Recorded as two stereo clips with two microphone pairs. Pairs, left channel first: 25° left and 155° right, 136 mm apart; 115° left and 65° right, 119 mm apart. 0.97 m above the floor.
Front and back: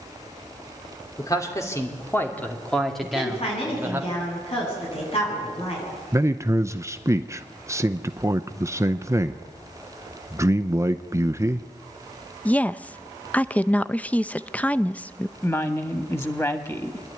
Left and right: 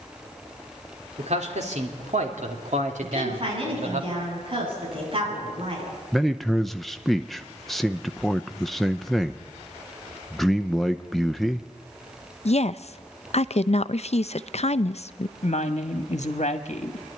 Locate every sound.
1.2 s a man speaking: 40° right, 3 m; by 4.0 s 85° right, 2 m
3.0 s a woman speaking: 20° right, 9 m
6.1 s a man speaking: 160° right, 0.6 m
12.4 s a woman speaking: 100° left, 0.5 m
15.4 s a woman speaking: 90° left, 1.4 m